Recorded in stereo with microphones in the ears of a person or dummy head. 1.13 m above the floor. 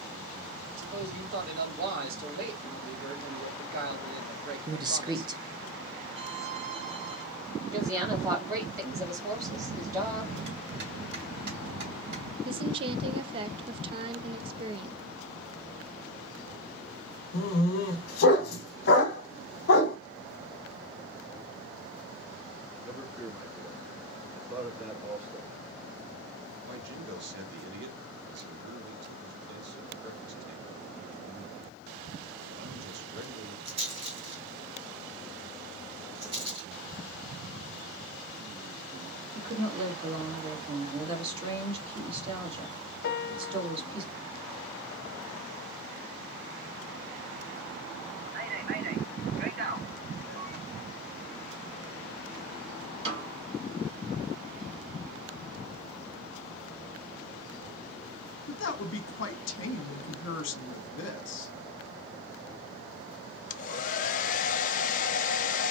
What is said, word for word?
Suppose you thought it unwise to wait for the bird when you beguiled me into breaking. Discreet. Josiana thought great things of his horses, his dog. Disenchanting effect of time and experience. Never fear, my dear. I thought of that also. Why, Jingo said the idiot was literally took his place at the breakfast table. I'm just ready. He could not live for long away from him without a strange, acute nostalgia. It stole his peace. Mayday, mayday, straight down. But that would be quite tame in comparison with this.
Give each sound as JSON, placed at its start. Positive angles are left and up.
{"t": 0.7, "sound": "a man speaking", "side_deg": -55, "distance_m": 3.0}
{"t": 4.7, "sound": "a man speaking", "side_deg": -25, "distance_m": 0.7}
{"t": 6.2, "sound": "a violin", "side_deg": -30, "distance_m": 3.0}
{"t": 7.7, "sound": "a woman speaking", "side_deg": -20, "distance_m": 3.0}
{"t": 9.4, "sound": "a bell", "side_deg": -60, "distance_m": 3.0}
{"t": 12.4, "sound": "a woman speaking", "side_deg": -25, "distance_m": 0.6}
{"t": 17.3, "sound": "a dog barking", "side_deg": 60, "distance_m": 1.3}
{"t": 22.8, "sound": "a man speaking", "side_deg": -10, "distance_m": 2.5}
{"t": 26.7, "sound": "a man speaking", "side_deg": -60, "distance_m": 2.0}
{"t": 33.6, "sound": "a rattle", "side_deg": -35, "distance_m": 2.0}
{"t": 39.4, "sound": "a woman speaking", "side_deg": -30, "distance_m": 2.5}
{"t": 43.0, "sound": "a piano", "side_deg": 60, "distance_m": 0.6}
{"t": 48.3, "sound": "a man speaking", "side_deg": -50, "distance_m": 1.6}
{"t": 53.0, "sound": "a snare drum", "side_deg": -35, "distance_m": 3.0}
{"t": 58.5, "sound": "a woman speaking", "side_deg": 65, "distance_m": 1.4}
{"t": 63.5, "sound": "a hair dryer", "side_deg": 40, "distance_m": 0.6}